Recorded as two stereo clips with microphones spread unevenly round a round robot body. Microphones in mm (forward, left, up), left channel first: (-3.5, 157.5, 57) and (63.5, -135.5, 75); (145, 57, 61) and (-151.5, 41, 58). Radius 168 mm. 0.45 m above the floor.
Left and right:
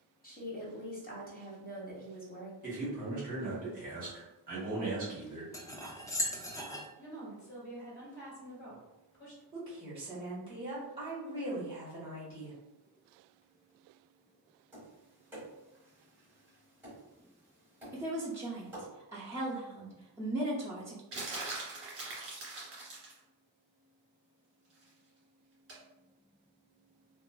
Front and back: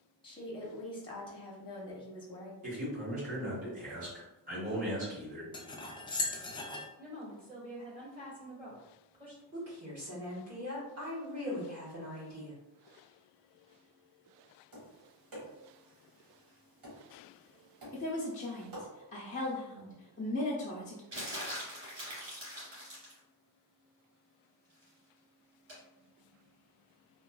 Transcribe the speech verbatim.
She at least ought to have known that he was wearing. If you promised her not to ask, I won't ask either. In a moment, Sylvia had unfastened the rope. Pushed. Look here, Samantha, I really have an idea. If there was a giant, a hellhound, a minotaur to...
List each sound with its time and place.
0.2 s a woman speaking: 70° left, 1.1 m
2.6 s a man speaking: 130° right, 1.5 m
5.5 s cutlery clinking: 50° left, 0.5 m
7.0 s a woman speaking: 120° left, 1.6 m
9.5 s a woman speaking: 150° right, 1.7 m
14.7 s tapping: 160° right, 1.7 m
17.9 s a woman speaking: straight ahead, 0.7 m
21.1 s crumpling: 125° right, 1.6 m